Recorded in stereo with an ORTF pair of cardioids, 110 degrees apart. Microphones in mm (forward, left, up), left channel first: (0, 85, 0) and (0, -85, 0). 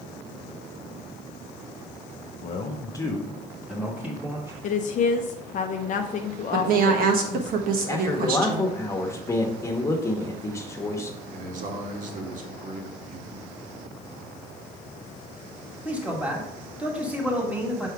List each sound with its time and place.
2.4 s a man speaking: 40° left, 0.7 m; by 4.5 s 15° right, 1.4 m
4.6 s a woman speaking: 45° left, 0.6 m
6.5 s a woman speaking: 60° right, 1.3 m
7.9 s a man speaking: 15° left, 1.2 m
11.3 s a man speaking: 50° right, 1.6 m
15.8 s a man speaking: 10° right, 1.7 m